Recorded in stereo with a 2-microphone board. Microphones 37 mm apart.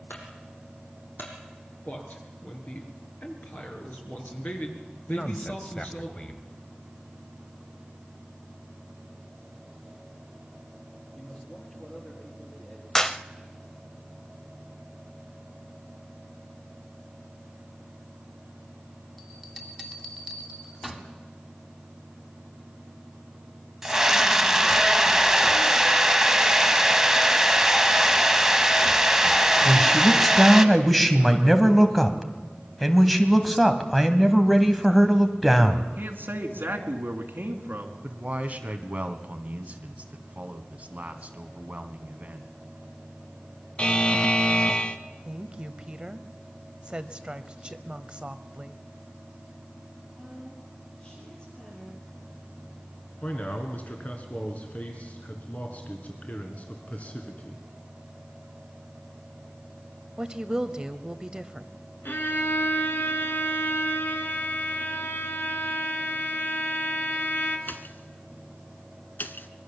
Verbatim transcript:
But when the Empire was once invaded, they bethought themselves... Queen. You must watch what other people did. When she looks down, I wish she might never look up. And when she looks up, I am never ready for her to look down. I can't say exactly where we came from. But why should I dwell upon the incidents that followed this last overwhelming event? Thank you, Peter, said Striped Chipmunk softly. Well, she's better. By now, Mister Caswell's face had lost its appearance of passivity. What he will do will be different.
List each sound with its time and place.
0.1 s a clunk: 75° left (ahead or behind), 5 m
1.9 s a man speaking: 50° left (ahead or behind), 4.5 m
5.1 s a man speaking: 30° left (ahead or behind), 1.7 m
11.2 s a man speaking: 35° left (ahead or behind), 4.5 m
12.9 s a clap: 15° left (ahead or behind), 0.7 m
19.2 s a bell: 5° left (ahead or behind), 2.5 m
23.8 s a scream: 10° right (ahead or behind), 1.7 m
29.6 s a man speaking: centre (ahead or behind), 1.9 m
36.0 s a man speaking: 60° right (ahead or behind), 2.5 m
38.0 s a man speaking: 40° right (ahead or behind), 1.9 m
43.8 s a buzzer: 30° left (ahead or behind), 0.9 m
45.2 s a woman speaking: 25° right (ahead or behind), 1.0 m
50.1 s a woman speaking: 20° left (ahead or behind), 6.5 m
53.2 s a man speaking: 45° left (ahead or behind), 2.5 m
60.2 s a woman speaking: 20° right (ahead or behind), 1.0 m
62.0 s a violin: 70° left (ahead or behind), 2.5 m
67.7 s a pop: 60° left (ahead or behind), 1.0 m